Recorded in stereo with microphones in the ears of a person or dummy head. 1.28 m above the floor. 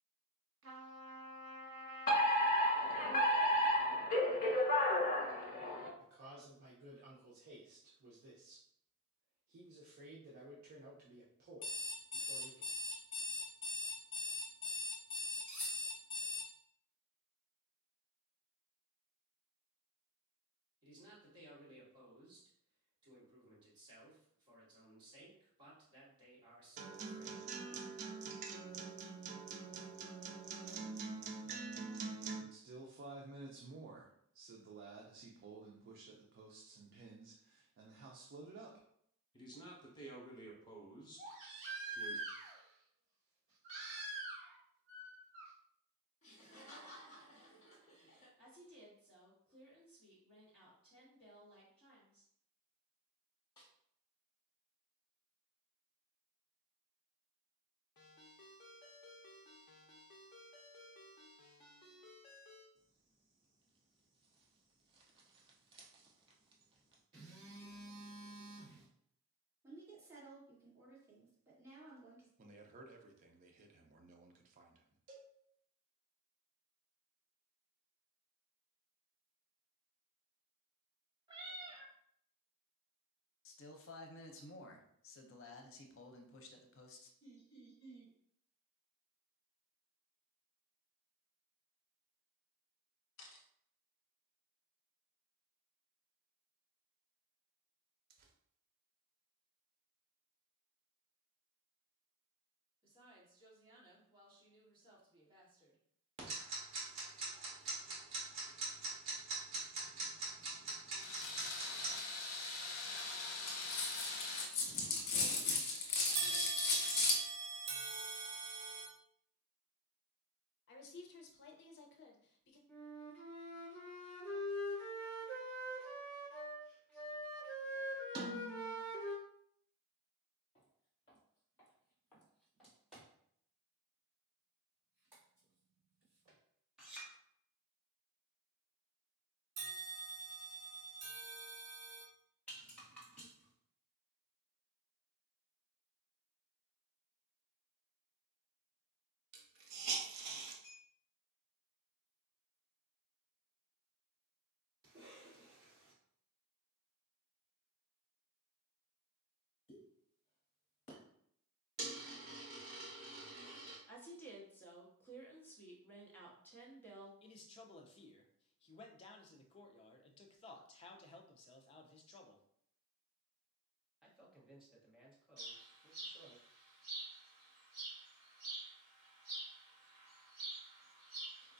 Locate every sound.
0.6 s a trumpet: 70° right (ahead or behind), 0.9 m
2.1 s a fire alarm: 40° left (ahead or behind), 1.2 m
6.0 s a man speaking: 50° right (ahead or behind), 0.8 m
11.6 s an alarm clock: 25° left (ahead or behind), 0.7 m
15.5 s cutlery clinking: 5° left (ahead or behind), 1.6 m
20.8 s a man speaking: 30° right (ahead or behind), 1.7 m
26.8 s a guitar: 40° right (ahead or behind), 0.7 m
32.5 s a man speaking: 55° right (ahead or behind), 0.6 m
39.3 s a man speaking: 20° left (ahead or behind), 0.7 m
41.2 s a baby crying: 35° right (ahead or behind), 1.7 m
46.2 s laughter: 35° left (ahead or behind), 1.0 m
48.4 s a woman speaking: 25° right (ahead or behind), 1.6 m
53.6 s a snare drum: 25° left (ahead or behind), 1.1 m
58.0 s a ringtone: 20° left (ahead or behind), 0.5 m
62.8 s crumpling: 25° right (ahead or behind), 0.7 m
67.1 s a phone buzzing: 25° right (ahead or behind), 1.8 m
69.6 s a woman speaking: 15° right (ahead or behind), 1.5 m
72.4 s a man speaking: 40° right (ahead or behind), 0.7 m
75.1 s a cowbell: 45° right (ahead or behind), 1.3 m
81.3 s a cat meowing: 20° right (ahead or behind), 0.7 m
83.5 s a man speaking: 60° left (ahead or behind), 0.6 m
87.2 s laughter: 30° left (ahead or behind), 1.3 m
93.2 s a camera shutter: 70° left (ahead or behind), 1.1 m
98.1 s tearing paper: 45° right (ahead or behind), 0.9 m
102.8 s a woman speaking: 20° right (ahead or behind), 1.6 m
106.2 s ticking: 35° right (ahead or behind), 0.9 m
111.0 s sawing: 70° left (ahead or behind), 0.6 m
113.5 s crumpling: 45° left (ahead or behind), 1.0 m
116.2 s a bell: 55° right (ahead or behind), 0.8 m
120.7 s a woman speaking: 65° left (ahead or behind), 0.7 m
122.7 s a flute: 10° left (ahead or behind), 0.8 m
128.2 s a snare drum: 60° right (ahead or behind), 1.5 m
130.6 s footsteps: 30° left (ahead or behind), 1.5 m; by 136.4 s 20° right (ahead or behind), 3 m
136.8 s a clink: centre (ahead or behind), 1.1 m
139.6 s a bell: 50° right (ahead or behind), 1.4 m
142.5 s a rattle: 10° left (ahead or behind), 1.0 m
149.3 s a hiss: 55° right (ahead or behind), 1.0 m
150.6 s a clink: 15° left (ahead or behind), 0.6 m
154.8 s a cough: 25° right (ahead or behind), 2.0 m
159.7 s a pop: 35° left (ahead or behind), 1.3 m
161.8 s a dropped coin: 20° right (ahead or behind), 0.6 m
163.9 s a woman speaking: 10° left (ahead or behind), 1.0 m
167.2 s a man speaking: 30° left (ahead or behind), 0.5 m
174.0 s a man speaking: 5° right (ahead or behind), 1.0 m
175.4 s a bird: 20° right (ahead or behind), 0.7 m